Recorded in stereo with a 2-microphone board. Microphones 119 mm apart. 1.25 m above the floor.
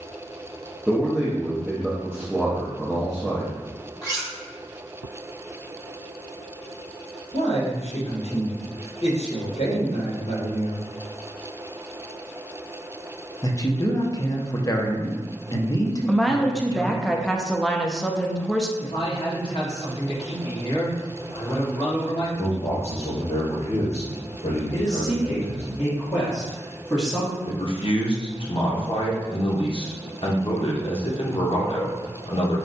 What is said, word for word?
But where they live, they met with slaughter on all sides. Why? She continued. It's okay that I have you. That you do not care for daring and need to. A mile or two back, I passed a line of southern horse. If I hadn't had something to keep me here, I would have run over my boat. Boxes over there were his. But it is seeking a quest for something. It refused to modify it in the least and voted as if it were about another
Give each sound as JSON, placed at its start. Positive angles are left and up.
{"t": 0.9, "sound": "a man speaking", "side_deg": 5, "distance_m": 0.8}
{"t": 4.0, "sound": "cutlery clinking", "side_deg": 25, "distance_m": 1.2}
{"t": 7.3, "sound": "a man speaking", "side_deg": 60, "distance_m": 1.5}
{"t": 13.4, "sound": "a man speaking", "side_deg": 30, "distance_m": 0.7}
{"t": 16.1, "sound": "a woman speaking", "side_deg": 5, "distance_m": 0.5}
{"t": 18.8, "sound": "a man speaking", "side_deg": 40, "distance_m": 1.7}
{"t": 22.4, "sound": "a man speaking", "side_deg": 60, "distance_m": 1.2}
{"t": 24.7, "sound": "a man speaking", "side_deg": 30, "distance_m": 1.3}
{"t": 27.4, "sound": "a man speaking", "side_deg": 50, "distance_m": 0.9}